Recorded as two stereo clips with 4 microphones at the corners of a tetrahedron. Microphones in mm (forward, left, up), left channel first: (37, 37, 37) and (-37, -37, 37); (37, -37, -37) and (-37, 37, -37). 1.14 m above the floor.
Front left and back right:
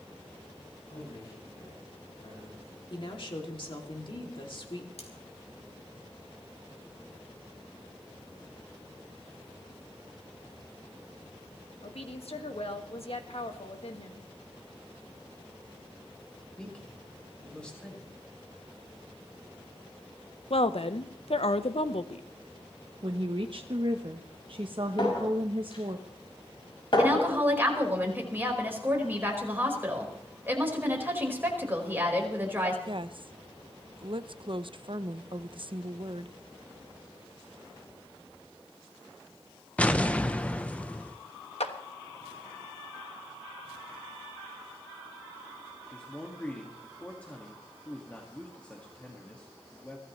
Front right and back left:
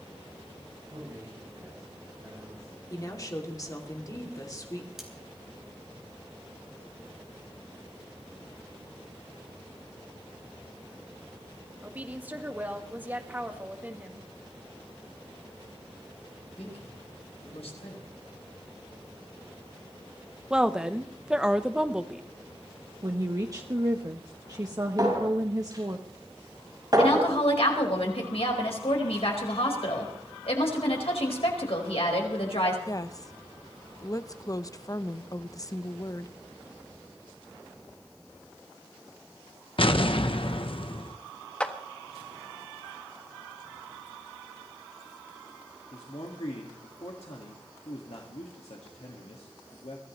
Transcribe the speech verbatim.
He now showed himself indeed the sweet obedience to her will was yet powerful within him. Think, you must think. Well then, there are the bumblebees. When he reached the river, she saw him pull in his horse. An alcoholic apple woman picked me up and escorted me back to the hospital. It must have been a touching spectacle, he added, with a dry... Yes. The lips closed firmly over the single word. His warm greeting, before telling, he was not used to such tenderness, wept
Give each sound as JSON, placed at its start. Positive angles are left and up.
{"t": 0.9, "sound": "a man speaking", "azimuth_deg": 75, "distance_m": 9.0}
{"t": 2.9, "sound": "a woman speaking", "azimuth_deg": 10, "distance_m": 2.5}
{"t": 5.0, "sound": "cutlery clinking", "azimuth_deg": 50, "distance_m": 3.5}
{"t": 11.8, "sound": "a woman speaking", "azimuth_deg": 60, "distance_m": 1.8}
{"t": 16.6, "sound": "a man speaking", "azimuth_deg": -35, "distance_m": 6.5}
{"t": 20.5, "sound": "a woman speaking", "azimuth_deg": 50, "distance_m": 0.9}
{"t": 23.0, "sound": "a woman speaking", "azimuth_deg": -170, "distance_m": 1.0}
{"t": 25.0, "sound": "a clink", "azimuth_deg": 80, "distance_m": 5.5}
{"t": 27.0, "sound": "a woman speaking", "azimuth_deg": -65, "distance_m": 4.5}
{"t": 32.9, "sound": "a woman speaking", "azimuth_deg": -100, "distance_m": 0.8}
{"t": 39.8, "sound": "an explosion", "azimuth_deg": -30, "distance_m": 0.9}
{"t": 41.6, "sound": "a clap", "azimuth_deg": 35, "distance_m": 1.3}
{"t": 45.9, "sound": "a man speaking", "azimuth_deg": -30, "distance_m": 2.0}